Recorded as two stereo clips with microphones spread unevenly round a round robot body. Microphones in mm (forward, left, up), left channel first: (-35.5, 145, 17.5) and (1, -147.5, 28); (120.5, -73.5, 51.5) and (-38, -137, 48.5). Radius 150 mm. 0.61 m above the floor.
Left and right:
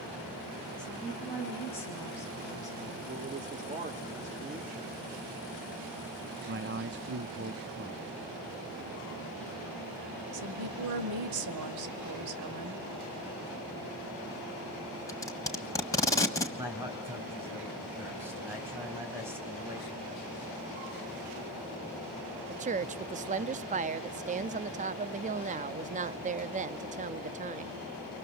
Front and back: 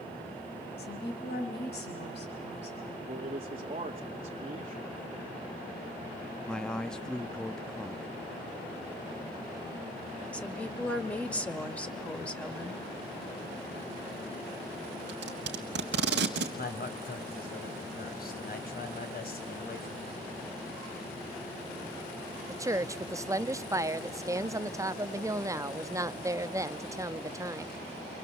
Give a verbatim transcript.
Some people don't need solar sometimes. Maybe this is orange. It's huge. My eyes flew toward Clark. Some people are made so, I suppose, Helen. My heart thumped before it burst, and I tried my best to get away from it. The church, with the slender spire that stands on the top of the hill now, was not there then to tell me the time.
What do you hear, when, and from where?
0.8 s a woman speaking: 10° left, 4.5 m; by 3.0 s 20° left, 7 m
3.1 s a man speaking: 135° right, 1.3 m
6.5 s a man speaking: 60° right, 0.7 m
10.3 s a woman speaking: 60° right, 2 m
15.1 s tape being pulled: 175° left, 1.3 m
16.6 s a man speaking: straight ahead, 3.5 m
22.5 s a woman speaking: 110° right, 0.5 m